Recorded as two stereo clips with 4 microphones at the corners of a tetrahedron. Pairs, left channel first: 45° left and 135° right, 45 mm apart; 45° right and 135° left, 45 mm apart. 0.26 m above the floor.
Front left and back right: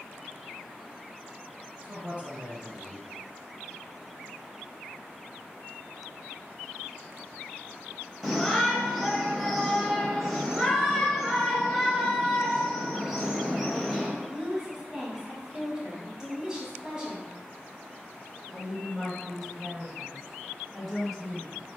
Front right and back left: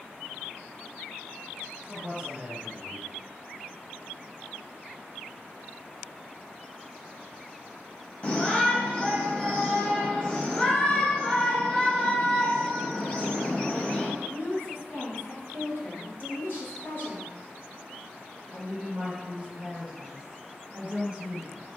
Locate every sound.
1.8 s a man speaking: 175° right, 1.9 m
8.2 s a shout: 45° right, 1.1 m
14.2 s a woman speaking: 65° right, 1.9 m
18.5 s a woman speaking: 135° left, 1.7 m